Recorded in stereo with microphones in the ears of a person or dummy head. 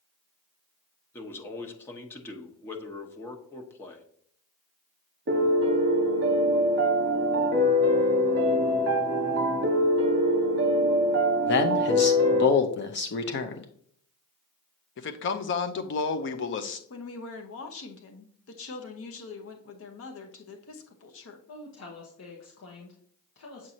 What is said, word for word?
There was always plenty to do, whether of work or play. Then his boldness returned. If it comes on to blow, we will... As- when we were in Washington, the children usually went with their mother to the Episcopal church. Oh, tell us, they exclaimed. Tell us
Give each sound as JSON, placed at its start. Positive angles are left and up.
{"t": 1.1, "sound": "a man speaking", "side_deg": 15, "distance_m": 1.0}
{"t": 5.3, "sound": "a piano", "side_deg": -55, "distance_m": 1.0}
{"t": 11.4, "sound": "a man speaking", "side_deg": 45, "distance_m": 0.8}
{"t": 15.0, "sound": "a man speaking", "side_deg": 50, "distance_m": 0.7}
{"t": 16.9, "sound": "a woman speaking", "side_deg": 65, "distance_m": 1.1}
{"t": 21.5, "sound": "a woman speaking", "side_deg": 85, "distance_m": 1.3}